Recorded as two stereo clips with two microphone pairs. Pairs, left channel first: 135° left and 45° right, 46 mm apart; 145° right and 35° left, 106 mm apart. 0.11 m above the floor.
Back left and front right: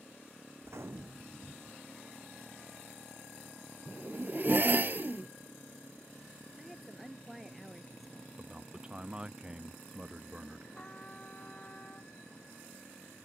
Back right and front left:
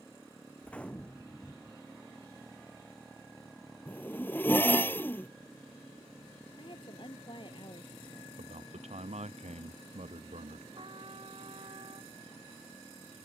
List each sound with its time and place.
0.6 s a gunshot: 65° right
3.9 s a zipper: 80° right
6.6 s a woman speaking: 135° right
8.4 s a man speaking: 25° left
10.8 s a trumpet: 70° left